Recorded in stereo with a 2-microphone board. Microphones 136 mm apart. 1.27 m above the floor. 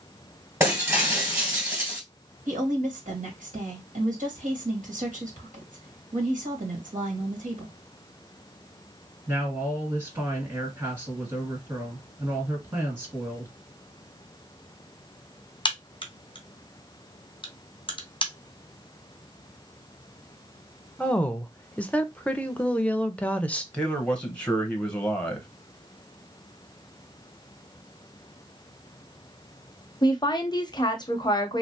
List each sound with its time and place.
0.6 s breaking glass: 20° right (ahead or behind), 2 m
2.5 s a woman speaking: 70° right (ahead or behind), 1.6 m
9.3 s a woman speaking: 30° right (ahead or behind), 1.7 m
15.7 s a crack: 40° left (ahead or behind), 0.8 m
21.0 s a woman speaking: 10° left (ahead or behind), 0.6 m
23.7 s a man speaking: 10° left (ahead or behind), 0.7 m
30.0 s a woman speaking: 30° left (ahead or behind), 0.8 m